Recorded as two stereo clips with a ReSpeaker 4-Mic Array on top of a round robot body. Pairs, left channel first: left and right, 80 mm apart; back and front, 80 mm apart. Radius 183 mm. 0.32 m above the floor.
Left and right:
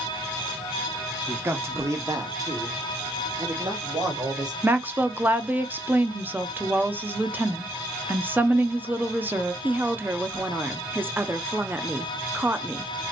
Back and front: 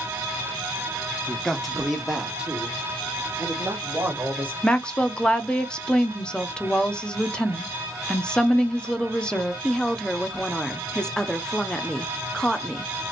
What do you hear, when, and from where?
1.3 s a man speaking: 110° right, 1.3 m; by 4.5 s 65° right, 3 m
4.6 s a woman speaking: 115° right, 1.1 m
9.6 s a woman speaking: 110° right, 0.8 m